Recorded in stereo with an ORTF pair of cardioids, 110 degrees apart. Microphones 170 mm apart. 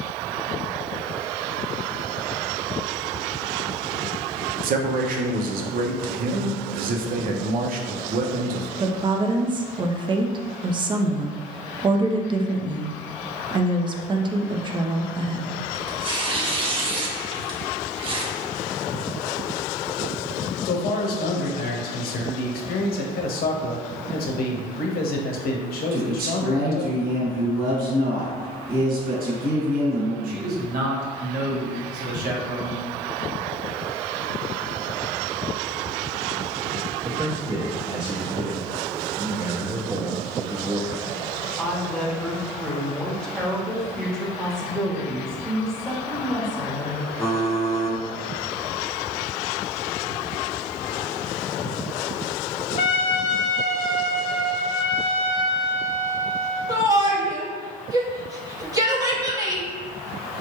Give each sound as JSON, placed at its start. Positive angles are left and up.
{"t": 4.6, "sound": "a man speaking", "azimuth_deg": -60, "distance_m": 0.7}
{"t": 8.8, "sound": "a woman speaking", "azimuth_deg": -30, "distance_m": 0.5}
{"t": 15.7, "sound": "tearing paper", "azimuth_deg": -30, "distance_m": 0.7}
{"t": 20.6, "sound": "a man speaking", "azimuth_deg": 65, "distance_m": 0.8}
{"t": 25.9, "sound": "a man speaking", "azimuth_deg": -60, "distance_m": 1.6}
{"t": 30.2, "sound": "a man speaking", "azimuth_deg": -60, "distance_m": 1.3}
{"t": 37.0, "sound": "a man speaking", "azimuth_deg": -30, "distance_m": 0.9}
{"t": 41.6, "sound": "a woman speaking", "azimuth_deg": 5, "distance_m": 1.1}
{"t": 47.2, "sound": "typing on a keyboard", "azimuth_deg": 15, "distance_m": 1.0}
{"t": 52.8, "sound": "a trumpet", "azimuth_deg": 30, "distance_m": 1.0}
{"t": 56.7, "sound": "a shout", "azimuth_deg": -20, "distance_m": 1.0}